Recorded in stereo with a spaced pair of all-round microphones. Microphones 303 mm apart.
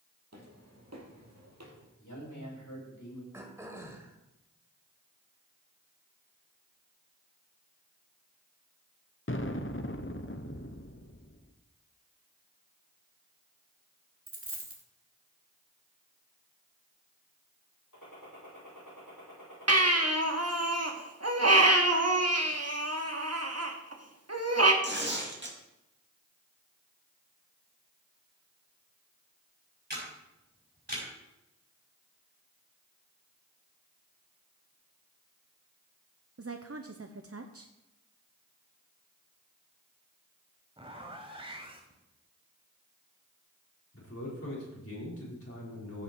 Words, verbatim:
Young man heard the demon cry. Was I conscious of her touch? The flow from its beginning to the time when Noah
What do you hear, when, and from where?
0.3 s footsteps: 60° right (ahead or behind), 3 m
2.0 s a man speaking: 70° left (ahead or behind), 4.5 m
3.3 s throat clearing: 10° right (ahead or behind), 1.5 m
9.3 s an explosion: 40° left (ahead or behind), 0.8 m
14.3 s a dropped coin: 45° right (ahead or behind), 1.7 m
17.9 s a gunshot: 80° left, 3.5 m
19.7 s a baby crying: 55° right (ahead or behind), 1.3 m
24.8 s tearing paper: 35° right (ahead or behind), 2 m
29.9 s a camera shutter: 35° right (ahead or behind), 6 m
36.4 s a woman speaking: 50° right (ahead or behind), 0.7 m
40.8 s a zipper: 20° right (ahead or behind), 1.5 m
43.9 s a man speaking: 50° left (ahead or behind), 4.5 m